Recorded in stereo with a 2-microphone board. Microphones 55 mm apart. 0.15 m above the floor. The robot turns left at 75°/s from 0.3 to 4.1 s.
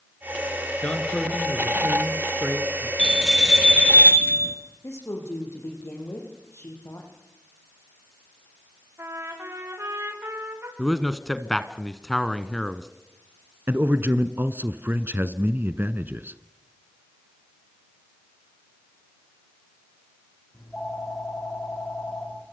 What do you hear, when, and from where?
0.8 s a man speaking: 30° left, 2.5 m; by 2.9 s 125° right, 2.5 m
3.0 s a bell: 150° right, 3 m; by 4.5 s 125° left, 3 m
4.8 s a woman speaking: 60° left (ahead or behind), 8 m
9.0 s a trumpet: 55° right (ahead or behind), 9 m
10.8 s a man speaking: 10° left (ahead or behind), 1.5 m
13.7 s a man speaking: 40° right (ahead or behind), 1.3 m
20.5 s a phone ringing: 25° left (ahead or behind), 8.5 m